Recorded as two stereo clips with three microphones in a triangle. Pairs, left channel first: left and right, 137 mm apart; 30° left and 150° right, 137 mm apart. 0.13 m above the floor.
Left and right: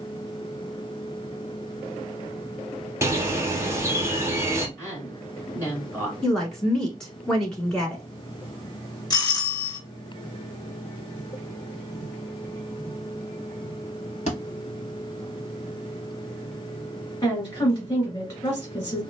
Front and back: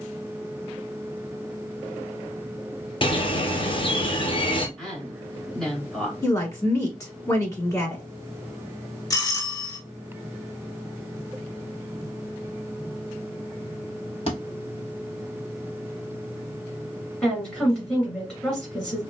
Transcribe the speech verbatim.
And then thought he likes meat when he can get it. And come to think of it, Rusticus is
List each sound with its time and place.
3.0 s a bird: 20° right, 0.7 m
4.8 s a woman speaking: 105° left, 1.5 m
6.2 s a woman speaking: 15° left, 1.1 m
9.1 s a doorbell: 65° left, 1.9 m
14.3 s a thud: 70° left, 1.4 m
17.2 s a woman speaking: 105° left, 1.7 m